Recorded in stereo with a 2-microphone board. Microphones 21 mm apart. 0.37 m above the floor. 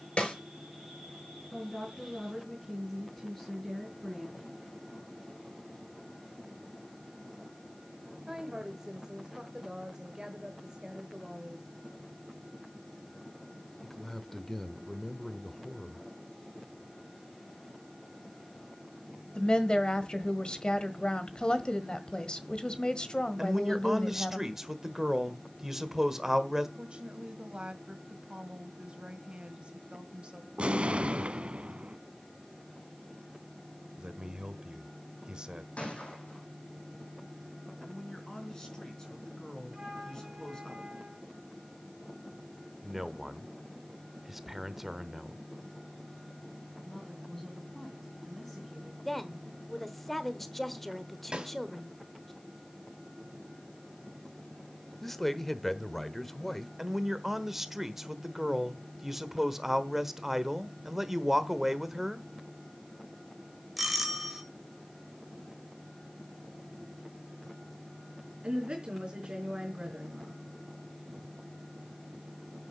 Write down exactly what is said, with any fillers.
From Doctor Robert Mackenzie to Sir Derek Brand. Kind-hearted citizens caught the dogs and gathered up the scattered belongings. He laughed again, remembering the horror. The men thereafter who were scattered round collected in that place, which was made strong by the lagoon. And when you're on the streets with the girl, do you suppose I'll rest? Fortunately, the lad gripped the pommel with his right hand as he felt himself. Let me help you, he said. And when you're on the streets with the girl, do you suppose I'll... No one. His parents are unknown. Then, with a savage gesture at the two children. This lady had been the writer's wife. And when you're on the streets with the girl, do you suppose I'll rest idle and let you walk away with her? And the victim was a genuine brother-in-law.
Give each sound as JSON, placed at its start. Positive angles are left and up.
{"t": 0.2, "sound": "a snare drum", "side_deg": 70, "distance_m": 4.0}
{"t": 1.5, "sound": "a woman speaking", "side_deg": 10, "distance_m": 5.0}
{"t": 8.3, "sound": "a woman speaking", "side_deg": -30, "distance_m": 1.6}
{"t": 13.8, "sound": "a man speaking", "side_deg": 15, "distance_m": 1.0}
{"t": 19.4, "sound": "a woman speaking", "side_deg": 45, "distance_m": 1.4}
{"t": 23.4, "sound": "a man speaking", "side_deg": -20, "distance_m": 1.5}
{"t": 26.8, "sound": "a woman speaking", "side_deg": -55, "distance_m": 2.0}
{"t": 30.6, "sound": "an explosion", "side_deg": -70, "distance_m": 1.0}
{"t": 34.0, "sound": "a man speaking", "side_deg": -40, "distance_m": 1.3}
{"t": 35.8, "sound": "a gunshot", "side_deg": 80, "distance_m": 4.0}
{"t": 37.8, "sound": "a man speaking", "side_deg": 30, "distance_m": 4.0}
{"t": 39.7, "sound": "a flute", "side_deg": -25, "distance_m": 6.0}
{"t": 42.8, "sound": "a man speaking", "side_deg": -10, "distance_m": 0.8}
{"t": 46.8, "sound": "a woman speaking", "side_deg": 10, "distance_m": 3.0}
{"t": 49.0, "sound": "a woman speaking", "side_deg": 10, "distance_m": 1.2}
{"t": 51.3, "sound": "a snare drum", "side_deg": -40, "distance_m": 3.0}
{"t": 55.0, "sound": "a man speaking", "side_deg": 10, "distance_m": 0.9}
{"t": 56.8, "sound": "a man speaking", "side_deg": -15, "distance_m": 1.3}
{"t": 63.8, "sound": "a doorbell", "side_deg": -5, "distance_m": 1.9}
{"t": 68.4, "sound": "a woman speaking", "side_deg": -50, "distance_m": 4.5}